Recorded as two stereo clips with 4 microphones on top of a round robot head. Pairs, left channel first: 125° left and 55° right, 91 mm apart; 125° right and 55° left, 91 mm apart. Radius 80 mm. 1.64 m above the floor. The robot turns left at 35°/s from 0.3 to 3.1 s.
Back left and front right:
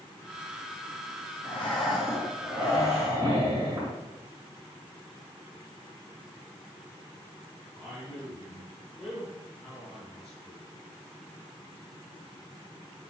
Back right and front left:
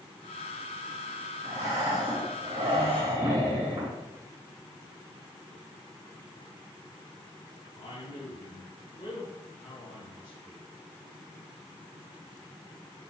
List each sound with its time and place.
1.4 s breathing: 55° left, 5 m; by 3.9 s 5° right, 5 m
7.7 s a man speaking: 145° right, 4 m